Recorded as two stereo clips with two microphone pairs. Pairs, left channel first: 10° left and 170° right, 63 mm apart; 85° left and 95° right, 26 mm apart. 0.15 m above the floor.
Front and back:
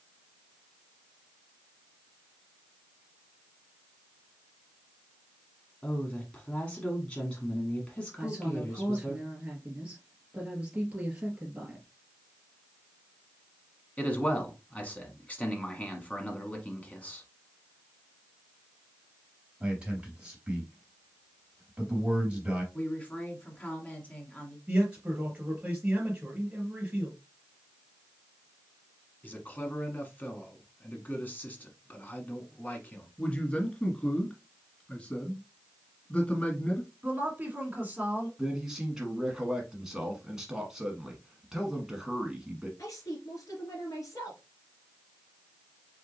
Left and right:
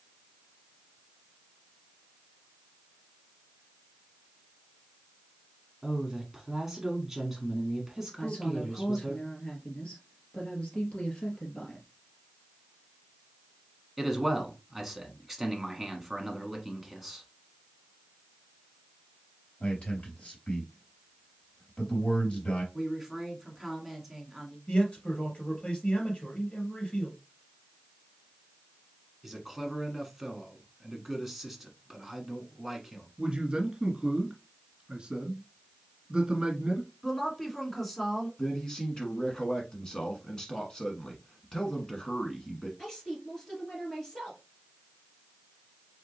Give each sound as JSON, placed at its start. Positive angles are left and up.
{"t": 5.8, "sound": "a woman speaking", "azimuth_deg": -35, "distance_m": 1.2}
{"t": 8.2, "sound": "a woman speaking", "azimuth_deg": 120, "distance_m": 2.5}
{"t": 14.0, "sound": "a man speaking", "azimuth_deg": -15, "distance_m": 1.2}
{"t": 19.6, "sound": "a man speaking", "azimuth_deg": 120, "distance_m": 3.5}
{"t": 22.7, "sound": "a woman speaking", "azimuth_deg": -10, "distance_m": 1.7}
{"t": 24.7, "sound": "a man speaking", "azimuth_deg": 125, "distance_m": 3.5}
{"t": 29.2, "sound": "a man speaking", "azimuth_deg": -15, "distance_m": 1.3}
{"t": 33.2, "sound": "a man speaking", "azimuth_deg": -50, "distance_m": 2.0}
{"t": 37.0, "sound": "a woman speaking", "azimuth_deg": 155, "distance_m": 1.8}
{"t": 38.4, "sound": "a man speaking", "azimuth_deg": 120, "distance_m": 1.2}
{"t": 42.8, "sound": "a woman speaking", "azimuth_deg": 20, "distance_m": 2.5}